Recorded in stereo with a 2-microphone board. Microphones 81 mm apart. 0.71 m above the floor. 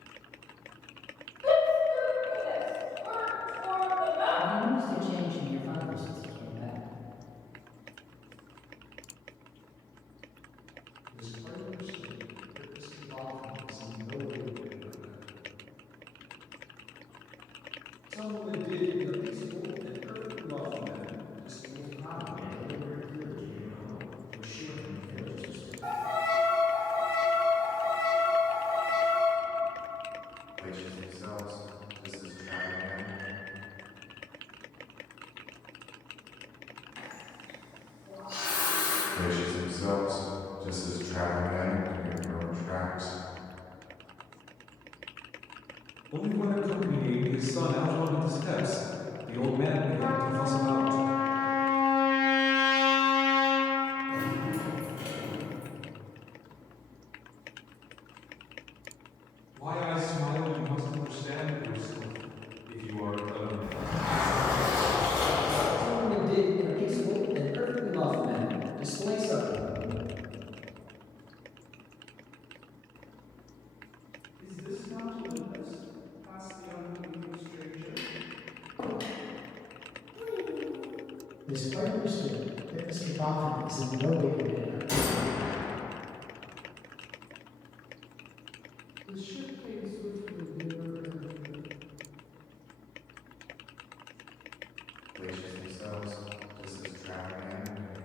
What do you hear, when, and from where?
1.4 s a shout: 40° right (ahead or behind), 1.7 m; by 4.4 s 20° right (ahead or behind), 1.2 m
4.4 s a man speaking: 35° left (ahead or behind), 1.6 m
11.1 s a man speaking: 25° right (ahead or behind), 1.5 m
18.1 s a man speaking: 45° right (ahead or behind), 0.8 m
21.7 s a man speaking: 40° left (ahead or behind), 1.5 m
25.8 s a violin: 5° left (ahead or behind), 1.7 m
30.6 s a man speaking: centre (ahead or behind), 1.7 m
32.3 s a clink: 30° left (ahead or behind), 1.8 m
37.0 s a running tap: 35° right (ahead or behind), 1.3 m
39.1 s a man speaking: 30° left (ahead or behind), 1.6 m
46.1 s a man speaking: 30° left (ahead or behind), 0.6 m
50.0 s a trumpet: 35° left (ahead or behind), 0.9 m
54.1 s dripping: 20° right (ahead or behind), 1.8 m
59.6 s a man speaking: 45° left (ahead or behind), 0.8 m
63.6 s a zipper: 15° right (ahead or behind), 1.9 m
65.8 s a man speaking: 10° right (ahead or behind), 0.6 m
69.5 s knocking: 45° left (ahead or behind), 0.6 m
74.4 s a woman speaking: 30° right (ahead or behind), 1.5 m
78.0 s tapping: 70° left (ahead or behind), 0.7 m
80.2 s a child speaking: 35° right (ahead or behind), 0.7 m
81.5 s a man speaking: 10° right (ahead or behind), 0.9 m
84.9 s a gunshot: 35° left (ahead or behind), 1.7 m
89.1 s a woman speaking: 10° left (ahead or behind), 1.9 m
95.2 s a man speaking: 40° left (ahead or behind), 0.7 m